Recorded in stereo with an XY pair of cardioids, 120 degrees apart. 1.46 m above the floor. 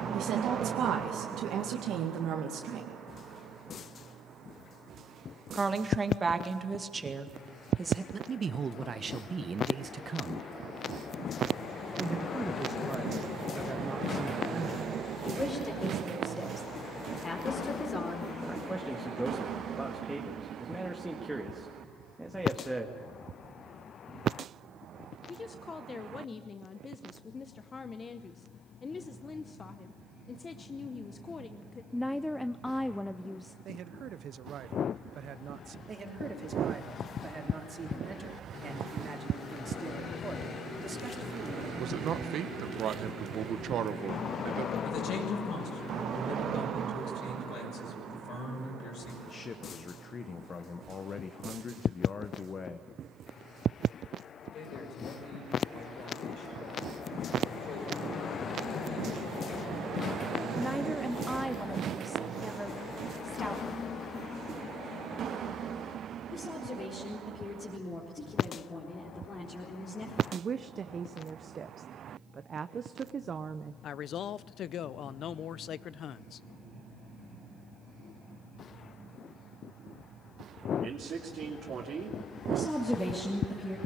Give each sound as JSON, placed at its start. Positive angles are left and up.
{"t": 0.1, "sound": "a woman speaking", "azimuth_deg": -70, "distance_m": 2.0}
{"t": 5.5, "sound": "a woman speaking", "azimuth_deg": -20, "distance_m": 2.0}
{"t": 8.1, "sound": "a man speaking", "azimuth_deg": -30, "distance_m": 0.8}
{"t": 12.0, "sound": "a man speaking", "azimuth_deg": -15, "distance_m": 1.6}
{"t": 15.2, "sound": "a woman speaking", "azimuth_deg": 30, "distance_m": 5.0}
{"t": 18.4, "sound": "a man speaking", "azimuth_deg": -5, "distance_m": 1.9}
{"t": 25.3, "sound": "a woman speaking", "azimuth_deg": 35, "distance_m": 0.9}
{"t": 31.9, "sound": "a woman speaking", "azimuth_deg": 10, "distance_m": 0.5}
{"t": 33.6, "sound": "a man speaking", "azimuth_deg": -55, "distance_m": 0.9}
{"t": 35.9, "sound": "a man speaking", "azimuth_deg": -30, "distance_m": 3.5}
{"t": 41.8, "sound": "a man speaking", "azimuth_deg": -55, "distance_m": 1.4}
{"t": 44.8, "sound": "a man speaking", "azimuth_deg": 70, "distance_m": 6.5}
{"t": 49.3, "sound": "a man speaking", "azimuth_deg": 35, "distance_m": 1.1}
{"t": 54.5, "sound": "a man speaking", "azimuth_deg": 60, "distance_m": 6.5}
{"t": 60.5, "sound": "a woman speaking", "azimuth_deg": 5, "distance_m": 2.0}
{"t": 66.3, "sound": "a woman speaking", "azimuth_deg": 40, "distance_m": 4.0}
{"t": 70.3, "sound": "a woman speaking", "azimuth_deg": -35, "distance_m": 0.7}
{"t": 73.8, "sound": "a man speaking", "azimuth_deg": 55, "distance_m": 0.6}
{"t": 80.8, "sound": "a man speaking", "azimuth_deg": -45, "distance_m": 3.0}
{"t": 82.5, "sound": "a woman speaking", "azimuth_deg": 10, "distance_m": 2.5}